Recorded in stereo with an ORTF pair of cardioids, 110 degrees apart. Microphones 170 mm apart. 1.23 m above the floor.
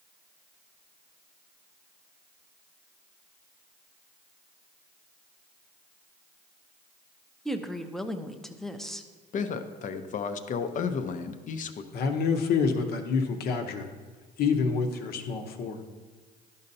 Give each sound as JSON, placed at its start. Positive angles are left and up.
{"t": 7.5, "sound": "a woman speaking", "azimuth_deg": 0, "distance_m": 0.6}
{"t": 9.3, "sound": "a man speaking", "azimuth_deg": 50, "distance_m": 0.6}
{"t": 11.9, "sound": "a man speaking", "azimuth_deg": 65, "distance_m": 0.9}